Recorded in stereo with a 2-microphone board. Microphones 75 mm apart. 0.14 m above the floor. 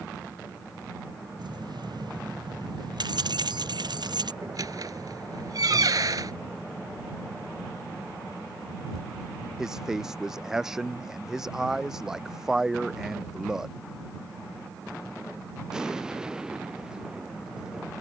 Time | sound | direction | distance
1.4 | keys jangling | 75° right (ahead or behind) | ?
4.4 | a squeak | 60° right (ahead or behind) | ?
9.6 | a man speaking | 5° right (ahead or behind) | ?
15.7 | an explosion | 10° right (ahead or behind) | ?